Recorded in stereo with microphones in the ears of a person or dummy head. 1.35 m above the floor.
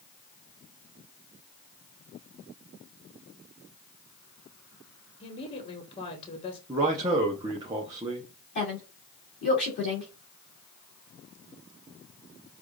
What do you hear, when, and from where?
5.2 s a woman speaking: 30° left (ahead or behind), 1.2 m
6.7 s a man speaking: 20° right (ahead or behind), 0.7 m
8.6 s a woman speaking: 50° left (ahead or behind), 2.5 m